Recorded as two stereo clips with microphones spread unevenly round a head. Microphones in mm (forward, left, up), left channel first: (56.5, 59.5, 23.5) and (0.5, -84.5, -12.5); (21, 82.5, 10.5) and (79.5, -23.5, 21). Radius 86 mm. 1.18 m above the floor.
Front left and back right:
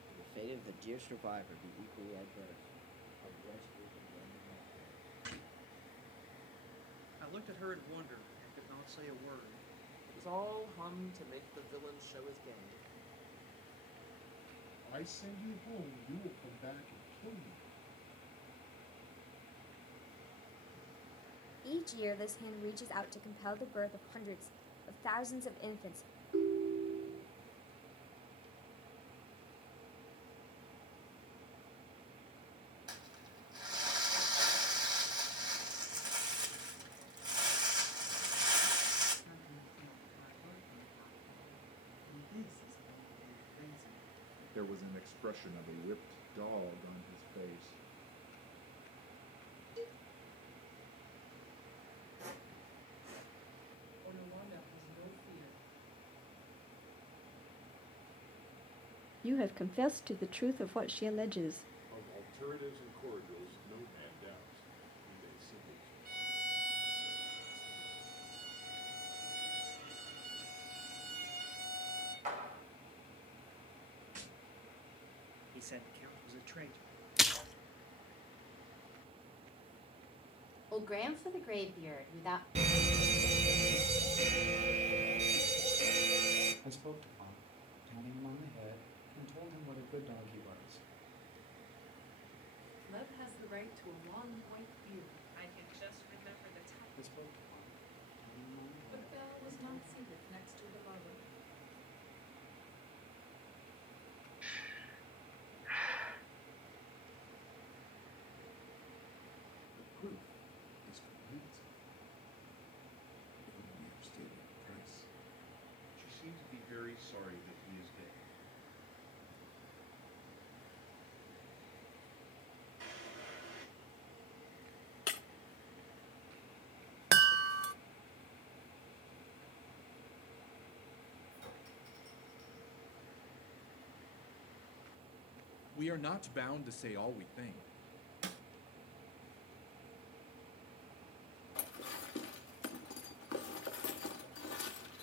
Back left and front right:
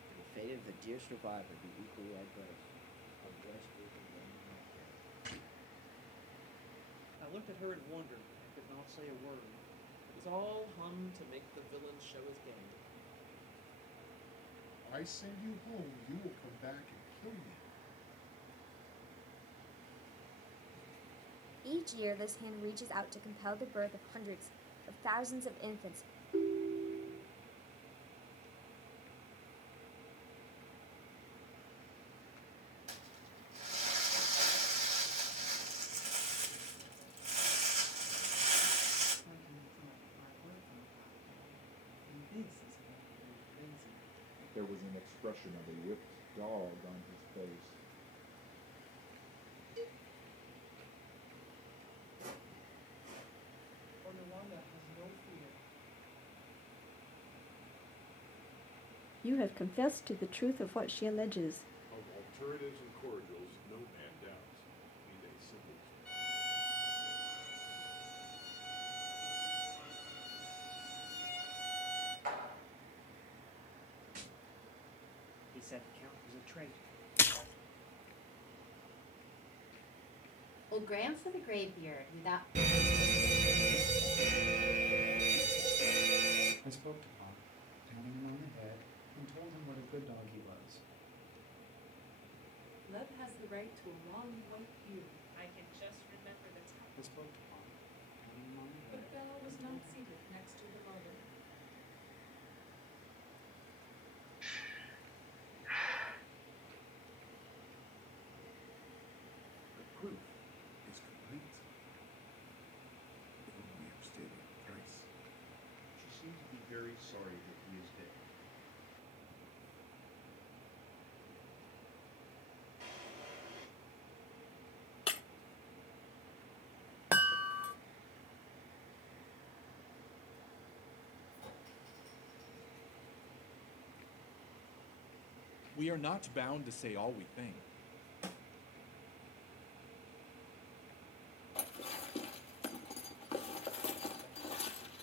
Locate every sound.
0.1 s a man speaking: 55° right, 1.3 m; by 5.1 s 155° left, 3 m
5.2 s snoring: 100° right, 7 m
7.2 s a man speaking: 110° right, 1.1 m
10.1 s a woman speaking: 45° right, 1.4 m
14.8 s a man speaking: 125° left, 1.9 m
21.6 s a woman speaking: straight ahead, 1.0 m
26.3 s a ringtone: 90° right, 1.4 m
32.9 s crumpling: 45° right, 3 m
39.2 s a woman speaking: 100° right, 5 m
44.5 s a man speaking: 115° right, 0.7 m
49.8 s a cowbell: 55° right, 4.5 m
52.2 s footsteps: 65° right, 3.5 m; by 53.3 s 55° right, 4 m
54.0 s a woman speaking: 135° right, 2.5 m
59.2 s a woman speaking: 175° right, 0.6 m
61.9 s a man speaking: 175° right, 2.5 m
66.0 s a violin: 155° right, 2.5 m
72.2 s a clap: 65° right, 3.5 m
74.2 s tapping: 75° right, 4.5 m
75.5 s a man speaking: 145° right, 1.1 m
77.2 s a splash: 175° left, 0.6 m
80.7 s a woman speaking: 160° left, 2.5 m
82.5 s a fire alarm: 85° right, 1.7 m
86.6 s a man speaking: 65° right, 2.5 m
92.9 s a woman speaking: 85° right, 3 m
95.3 s a woman speaking: 100° right, 3 m
97.0 s a man speaking: 120° left, 1.5 m
98.9 s a woman speaking: 55° right, 4 m
104.4 s breathing: 5° right, 0.6 m
109.7 s a man speaking: 15° left, 1.5 m
116.0 s a man speaking: 85° right, 4.5 m
122.8 s a drawer: 115° right, 3 m
125.1 s breaking glass: 80° left, 1.4 m
127.1 s a chime: 140° right, 0.6 m
131.3 s a clink: 105° right, 6.5 m
135.8 s a man speaking: 105° left, 0.8 m
138.2 s a snare drum: 130° right, 0.5 m
141.6 s dishes clattering: 80° left, 1.4 m